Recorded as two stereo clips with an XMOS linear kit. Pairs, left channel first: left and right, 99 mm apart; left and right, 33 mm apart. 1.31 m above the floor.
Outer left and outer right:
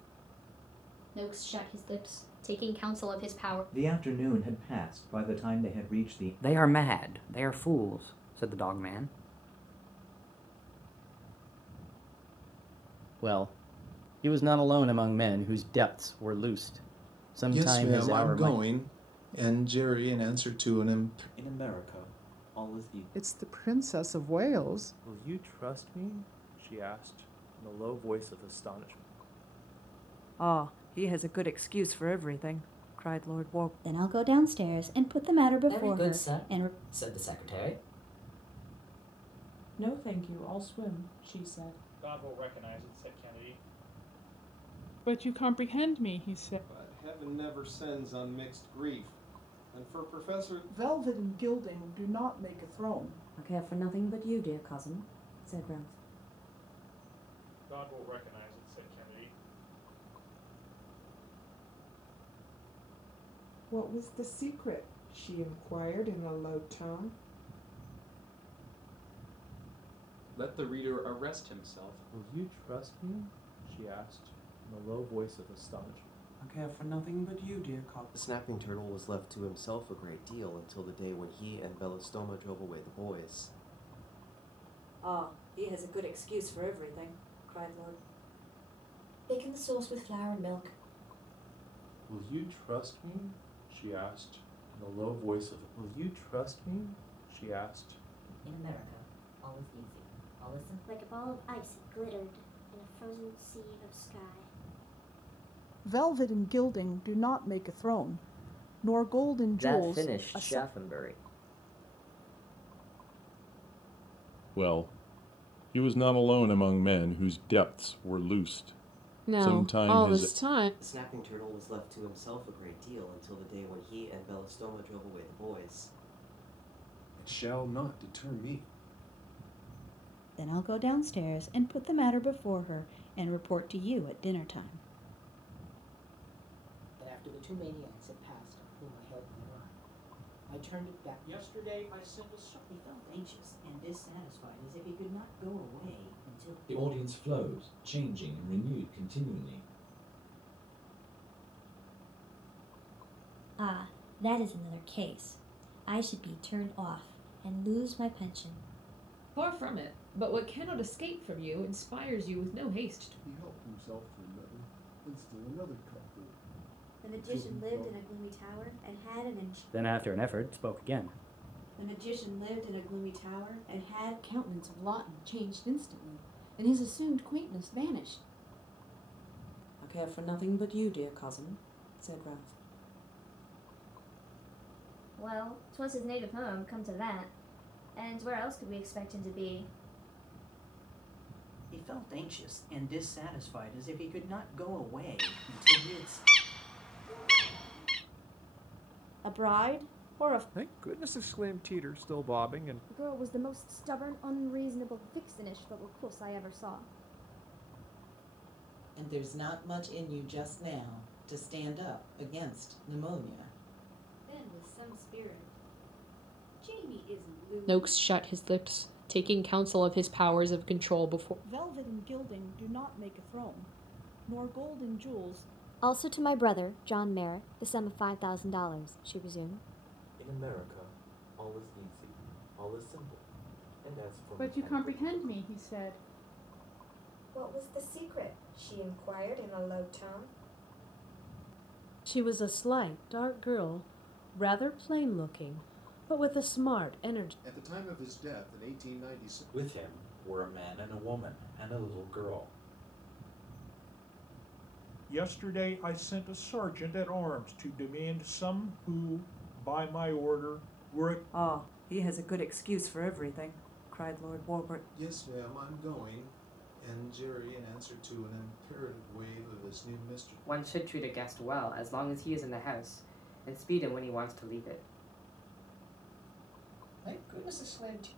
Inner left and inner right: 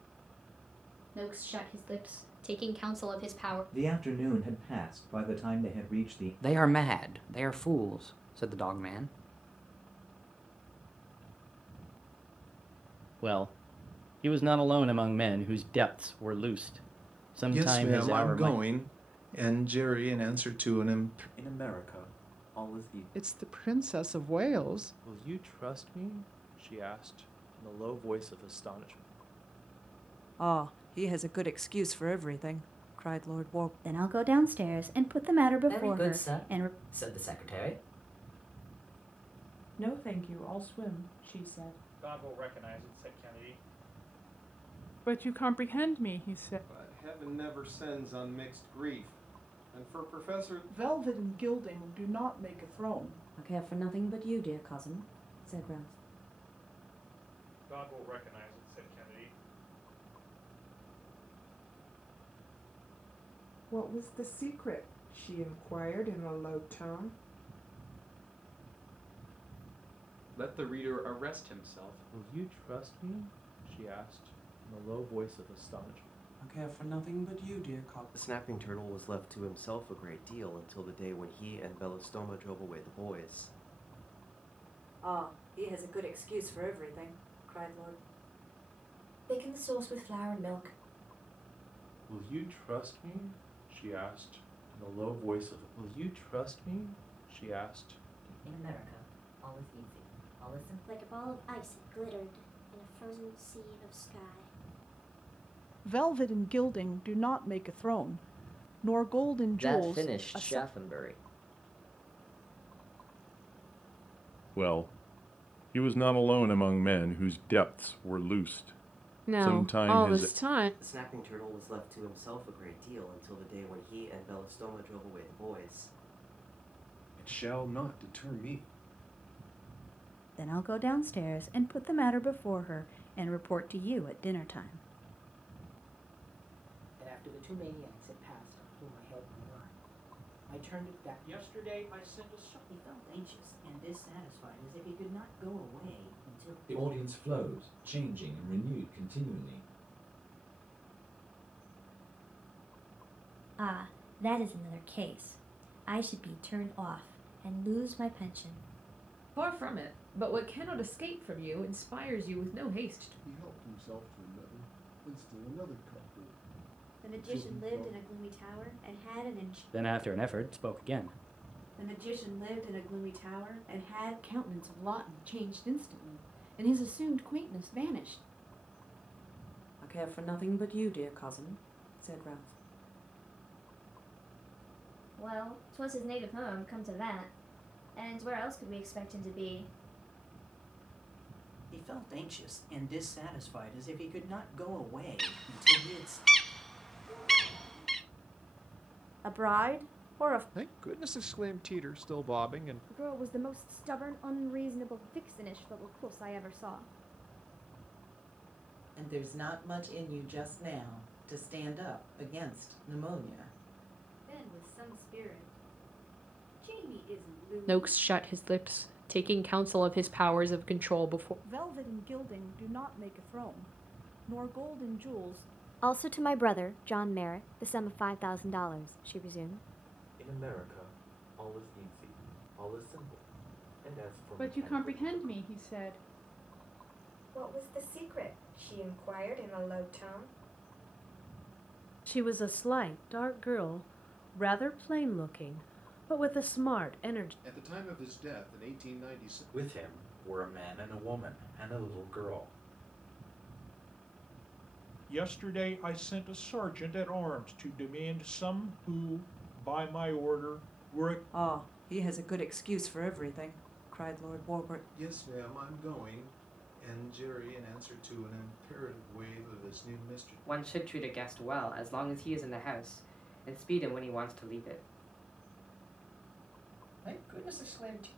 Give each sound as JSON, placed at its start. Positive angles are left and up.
{"t": 1.1, "sound": "a woman speaking", "side_deg": -80, "distance_m": 2.5}
{"t": 3.7, "sound": "a man speaking", "side_deg": -5, "distance_m": 1.5}
{"t": 6.4, "sound": "a man speaking", "side_deg": 20, "distance_m": 0.9}
{"t": 13.2, "sound": "a man speaking", "side_deg": -35, "distance_m": 0.9}
{"t": 17.5, "sound": "a man speaking", "side_deg": -50, "distance_m": 1.1}
{"t": 21.4, "sound": "a man speaking", "side_deg": 80, "distance_m": 2.0}
{"t": 23.1, "sound": "a woman speaking", "side_deg": -30, "distance_m": 0.6}
{"t": 25.1, "sound": "a man speaking", "side_deg": -20, "distance_m": 0.9}
{"t": 30.4, "sound": "a woman speaking", "side_deg": 15, "distance_m": 0.6}
{"t": 33.9, "sound": "a woman speaking", "side_deg": -55, "distance_m": 0.8}
{"t": 35.7, "sound": "a man speaking", "side_deg": 55, "distance_m": 3.5}
{"t": 39.8, "sound": "a woman speaking", "side_deg": 55, "distance_m": 1.9}
{"t": 42.0, "sound": "a man speaking", "side_deg": -75, "distance_m": 5.0}
{"t": 45.1, "sound": "a woman speaking", "side_deg": 85, "distance_m": 0.6}
{"t": 46.7, "sound": "a man speaking", "side_deg": -65, "distance_m": 3.5}
{"t": 50.7, "sound": "a woman speaking", "side_deg": -40, "distance_m": 2.5}
{"t": 53.4, "sound": "a woman speaking", "side_deg": 25, "distance_m": 1.1}
{"t": 57.7, "sound": "a man speaking", "side_deg": -60, "distance_m": 4.5}
{"t": 63.7, "sound": "a woman speaking", "side_deg": 80, "distance_m": 1.5}
{"t": 70.4, "sound": "a man speaking", "side_deg": -50, "distance_m": 2.5}
{"t": 72.1, "sound": "a man speaking", "side_deg": -40, "distance_m": 1.1}
{"t": 76.4, "sound": "a woman speaking", "side_deg": 15, "distance_m": 3.0}
{"t": 78.1, "sound": "a man speaking", "side_deg": 50, "distance_m": 1.3}
{"t": 85.0, "sound": "a woman speaking", "side_deg": -70, "distance_m": 4.5}
{"t": 87.0, "sound": "a squeak", "side_deg": 15, "distance_m": 1.2}
{"t": 89.3, "sound": "a woman speaking", "side_deg": -80, "distance_m": 5.0}
{"t": 92.1, "sound": "a man speaking", "side_deg": -50, "distance_m": 3.0}
{"t": 95.8, "sound": "a man speaking", "side_deg": 30, "distance_m": 1.8}
{"t": 98.5, "sound": "a man speaking", "side_deg": -60, "distance_m": 4.0}
{"t": 100.9, "sound": "a woman speaking", "side_deg": 10, "distance_m": 2.5}
{"t": 105.8, "sound": "a woman speaking", "side_deg": 35, "distance_m": 0.5}
{"t": 109.6, "sound": "a man speaking", "side_deg": 20, "distance_m": 1.2}
{"t": 114.6, "sound": "a man speaking", "side_deg": 60, "distance_m": 0.6}
{"t": 119.3, "sound": "a woman speaking", "side_deg": -55, "distance_m": 0.5}
{"t": 120.8, "sound": "a man speaking", "side_deg": -80, "distance_m": 3.5}
{"t": 127.2, "sound": "a man speaking", "side_deg": 45, "distance_m": 2.5}
{"t": 130.4, "sound": "a woman speaking", "side_deg": 75, "distance_m": 0.8}
{"t": 137.0, "sound": "a man speaking", "side_deg": -65, "distance_m": 4.5}
{"t": 141.2, "sound": "a man speaking", "side_deg": -45, "distance_m": 4.0}
{"t": 142.7, "sound": "a man speaking", "side_deg": -70, "distance_m": 3.5}
{"t": 146.7, "sound": "a man speaking", "side_deg": -85, "distance_m": 4.0}
{"t": 153.6, "sound": "a woman speaking", "side_deg": -60, "distance_m": 1.6}
{"t": 159.4, "sound": "a woman speaking", "side_deg": -85, "distance_m": 1.5}
{"t": 163.2, "sound": "a man speaking", "side_deg": -25, "distance_m": 2.5}
{"t": 167.0, "sound": "a woman speaking", "side_deg": -30, "distance_m": 3.0}
{"t": 169.7, "sound": "a man speaking", "side_deg": -20, "distance_m": 0.7}
{"t": 171.8, "sound": "a woman speaking", "side_deg": -75, "distance_m": 4.5}
{"t": 174.2, "sound": "a woman speaking", "side_deg": -45, "distance_m": 1.9}
{"t": 179.8, "sound": "a woman speaking", "side_deg": 60, "distance_m": 1.7}
{"t": 185.2, "sound": "a woman speaking", "side_deg": 0, "distance_m": 2.0}
{"t": 191.7, "sound": "a man speaking", "side_deg": -10, "distance_m": 3.0}
{"t": 195.2, "sound": "a bird", "side_deg": 5, "distance_m": 0.7}
{"t": 199.2, "sound": "a woman speaking", "side_deg": -80, "distance_m": 0.9}
{"t": 200.6, "sound": "a man speaking", "side_deg": -20, "distance_m": 0.5}
{"t": 202.9, "sound": "a woman speaking", "side_deg": -40, "distance_m": 0.6}
{"t": 209.0, "sound": "a woman speaking", "side_deg": -70, "distance_m": 3.5}
{"t": 214.3, "sound": "a woman speaking", "side_deg": -70, "distance_m": 4.5}
{"t": 217.7, "sound": "a woman speaking", "side_deg": -60, "distance_m": 0.7}
{"t": 221.4, "sound": "a woman speaking", "side_deg": -80, "distance_m": 1.0}
{"t": 225.8, "sound": "a woman speaking", "side_deg": 50, "distance_m": 0.5}
{"t": 230.2, "sound": "a man speaking", "side_deg": -45, "distance_m": 5.0}
{"t": 234.4, "sound": "a woman speaking", "side_deg": 30, "distance_m": 1.0}
{"t": 237.3, "sound": "a woman speaking", "side_deg": -50, "distance_m": 5.0}
{"t": 242.1, "sound": "a woman speaking", "side_deg": 50, "distance_m": 0.7}
{"t": 247.4, "sound": "a man speaking", "side_deg": -35, "distance_m": 3.0}
{"t": 249.5, "sound": "a man speaking", "side_deg": -65, "distance_m": 5.0}
{"t": 255.1, "sound": "a man speaking", "side_deg": 25, "distance_m": 1.6}
{"t": 261.3, "sound": "a woman speaking", "side_deg": 20, "distance_m": 1.5}
{"t": 264.9, "sound": "a man speaking", "side_deg": -50, "distance_m": 4.0}
{"t": 270.5, "sound": "a man speaking", "side_deg": 30, "distance_m": 2.5}
{"t": 277.0, "sound": "a man speaking", "side_deg": -50, "distance_m": 5.5}